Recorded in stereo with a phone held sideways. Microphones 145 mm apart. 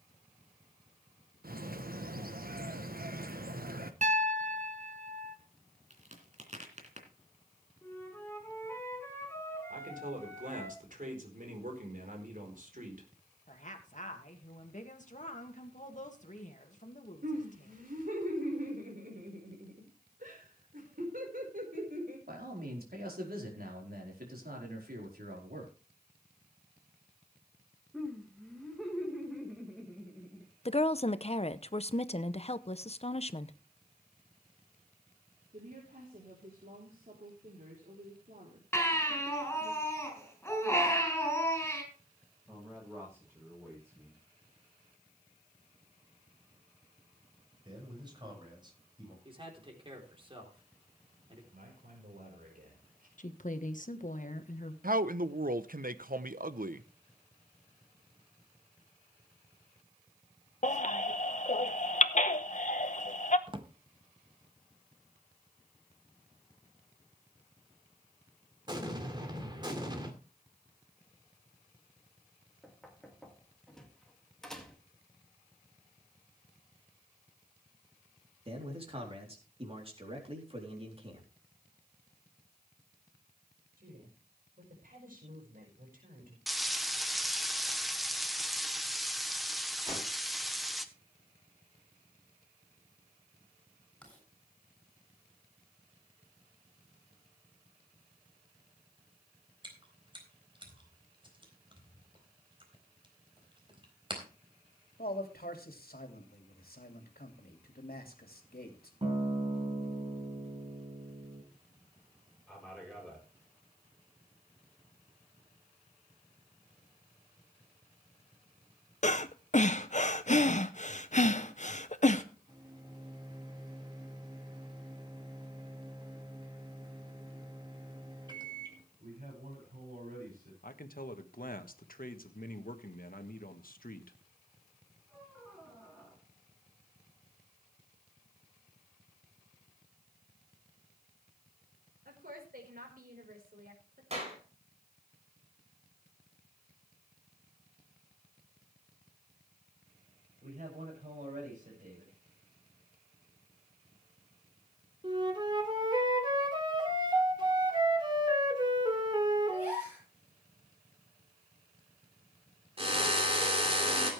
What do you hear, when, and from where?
1.4 s a bird: 80° right, 1.1 m
4.0 s a piano: 55° right (ahead or behind), 1.1 m
5.9 s a crack: 50° right (ahead or behind), 3 m
7.8 s a flute: 15° left (ahead or behind), 5.5 m
9.7 s a man speaking: 65° right (ahead or behind), 4.5 m
13.5 s a woman speaking: 55° left (ahead or behind), 2 m
17.2 s laughter: 65° right (ahead or behind), 5 m
22.3 s a man speaking: 85° right, 4.5 m
27.9 s laughter: centre (ahead or behind), 2.5 m
30.6 s a woman speaking: 45° left (ahead or behind), 0.8 m
35.5 s a woman speaking: 65° right (ahead or behind), 3.5 m
38.7 s a baby crying: 15° left (ahead or behind), 5 m
42.5 s a man speaking: 15° right (ahead or behind), 9 m
47.6 s a man speaking: 30° right (ahead or behind), 6.5 m
49.2 s a man speaking: 35° right (ahead or behind), 4 m
51.5 s a man speaking: 70° right (ahead or behind), 5 m
53.2 s a woman speaking: 60° left (ahead or behind), 1.4 m
54.8 s a man speaking: 70° right (ahead or behind), 0.9 m
60.6 s a baby crying: 55° left (ahead or behind), 0.9 m
63.5 s a drawer: 35° right (ahead or behind), 0.9 m
68.7 s an explosion: 30° right (ahead or behind), 2 m
72.6 s knocking: 5° left (ahead or behind), 2.5 m
78.5 s a man speaking: 40° right (ahead or behind), 3.5 m
83.8 s a woman speaking: 70° right (ahead or behind), 6 m
86.5 s frying: centre (ahead or behind), 1.3 m
89.8 s a whoosh: 25° right (ahead or behind), 8.5 m
94.0 s writing: 5° left (ahead or behind), 7 m
99.6 s chewing: 35° right (ahead or behind), 4 m
105.0 s a man speaking: 80° left, 2.5 m
109.0 s a guitar: 40° right (ahead or behind), 4 m
112.5 s a man speaking: 5° right (ahead or behind), 8.5 m
119.0 s breathing: 55° left (ahead or behind), 0.8 m
122.5 s a microwave: 30° right (ahead or behind), 2 m
129.0 s a man speaking: 70° right (ahead or behind), 6.5 m
130.6 s a man speaking: 70° left (ahead or behind), 1.5 m
135.1 s a squeak: 5° right (ahead or behind), 8 m
142.1 s a woman speaking: 75° right (ahead or behind), 5 m
144.1 s a clap: 45° right (ahead or behind), 10 m
150.4 s a man speaking: 55° right (ahead or behind), 6.5 m
155.0 s a flute: 30° right (ahead or behind), 2.5 m
159.5 s a gasp: 10° right (ahead or behind), 9 m
162.8 s a drill: 40° right (ahead or behind), 3 m